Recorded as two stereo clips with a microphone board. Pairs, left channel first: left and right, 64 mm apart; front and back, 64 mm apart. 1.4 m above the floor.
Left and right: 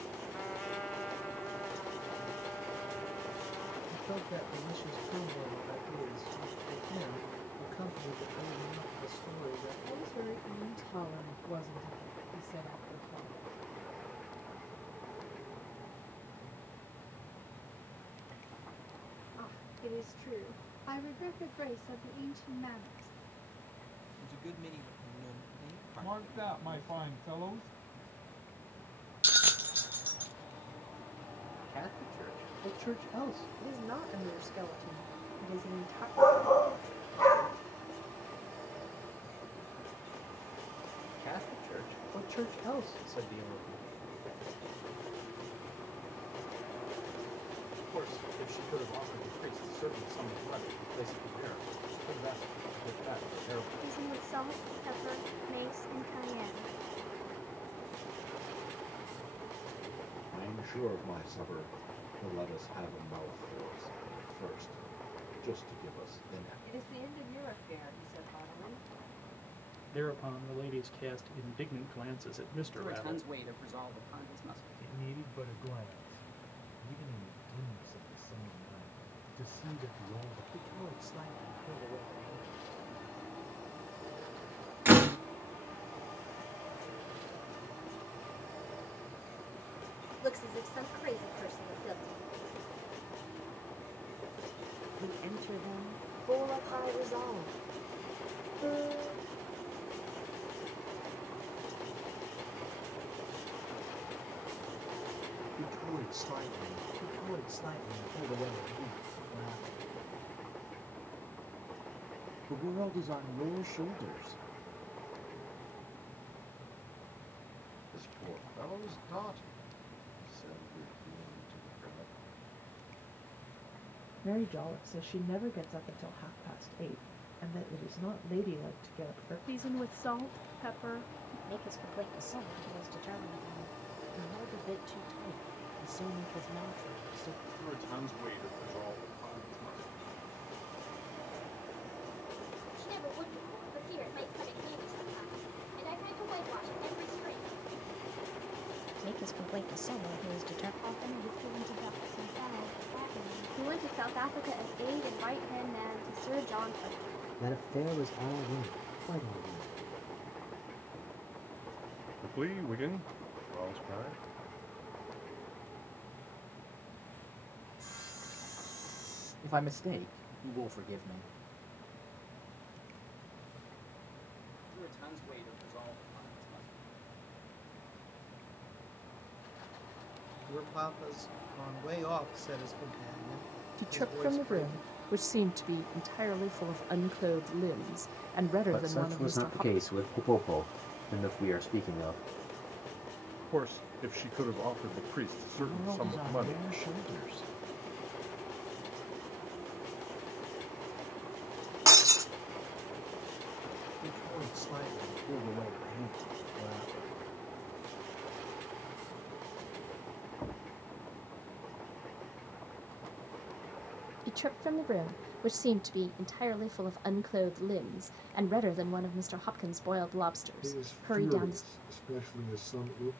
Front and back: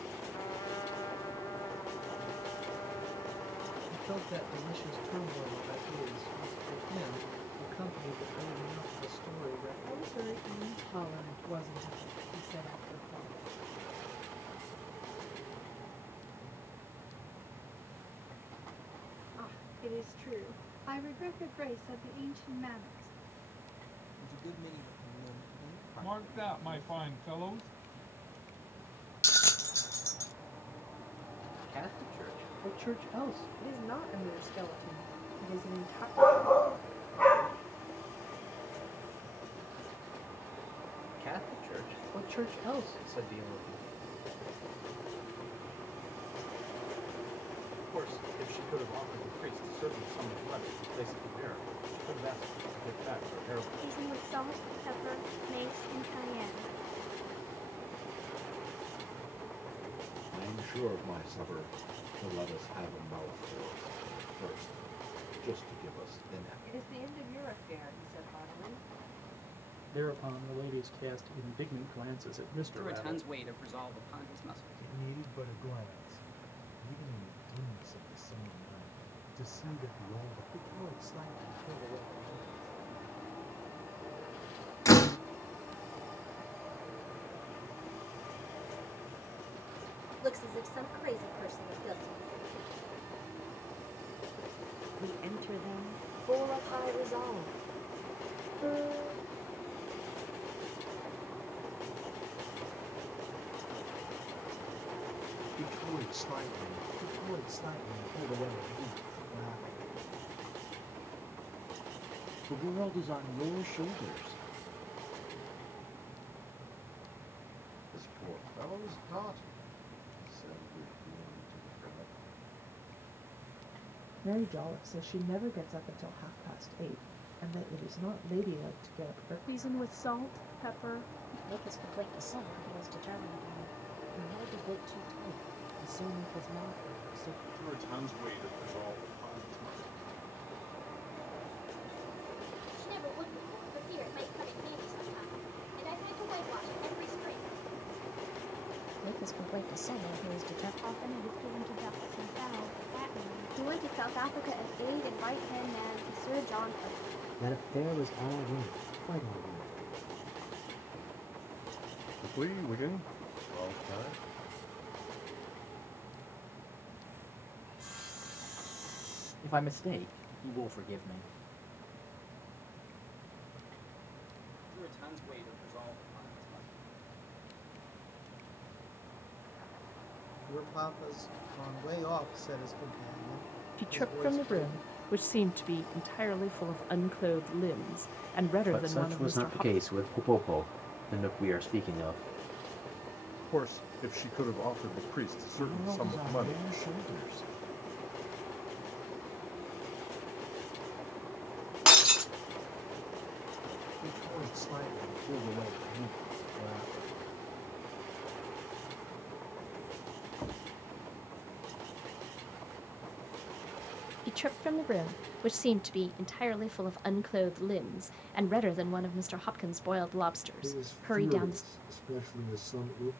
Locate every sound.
0.3 s a trumpet: 10° left, 0.9 m
3.9 s a man speaking: 100° left, 1.9 m
9.8 s a woman speaking: 100° left, 1.6 m
19.4 s a woman speaking: 115° left, 2 m
24.2 s a man speaking: 5° right, 1.2 m
26.0 s a man speaking: 95° right, 1.5 m
29.2 s a bell: 40° right, 0.7 m
31.7 s a man speaking: 115° left, 2 m
33.6 s a woman speaking: 50° right, 1.0 m
36.2 s a shout: 70° left, 0.6 m
41.2 s a man speaking: 120° left, 2.0 m
47.9 s a man speaking: 120° left, 1.8 m
53.8 s a woman speaking: 130° right, 0.5 m
60.3 s a man speaking: 115° left, 1.9 m
66.7 s a woman speaking: 115° left, 2.5 m
69.9 s a man speaking: 170° left, 1.1 m
72.7 s a man speaking: 90° right, 0.9 m
74.8 s a man speaking: 25° left, 0.8 m
80.5 s a man speaking: 170° left, 1.2 m
84.8 s a door slam: 30° right, 0.8 m
90.2 s a woman speaking: 145° left, 2.0 m
95.0 s a woman speaking: 130° right, 0.9 m
98.6 s a piano: 125° left, 1.8 m
105.6 s a man speaking: 85° right, 1.0 m
107.0 s a man speaking: 160° left, 1.5 m
112.5 s a man speaking: 110° right, 0.9 m
117.9 s a man speaking: 165° left, 1.7 m
124.2 s a woman speaking: 150° left, 0.8 m
129.5 s a woman speaking: 30° left, 0.5 m
131.5 s a woman speaking: 150° left, 2.5 m
134.2 s a woman speaking: 175° right, 1.1 m
137.5 s a man speaking: 145° left, 2.5 m
142.8 s a woman speaking: 135° left, 2.5 m
149.0 s a woman speaking: 15° left, 0.5 m
150.8 s a woman speaking: 105° right, 0.6 m
153.6 s a woman speaking: 45° right, 1.0 m
157.4 s a man speaking: 50° left, 0.7 m
162.2 s a man speaking: 20° right, 0.6 m
167.7 s sawing: 105° left, 2.0 m
169.4 s a man speaking: 50° right, 0.9 m
174.7 s a man speaking: 130° left, 2.5 m
180.5 s a man speaking: straight ahead, 1.0 m
183.8 s a woman speaking: 60° right, 0.5 m
188.7 s a man speaking: 110° left, 0.9 m
193.5 s a man speaking: 40° right, 0.7 m
195.6 s a man speaking: 165° right, 1.2 m
201.9 s breaking glass: 105° right, 1.0 m
204.0 s a man speaking: 140° left, 1.6 m
210.4 s a thud: 90° left, 0.9 m
214.3 s a woman speaking: 100° right, 0.7 m
220.6 s a man speaking: 160° left, 1.9 m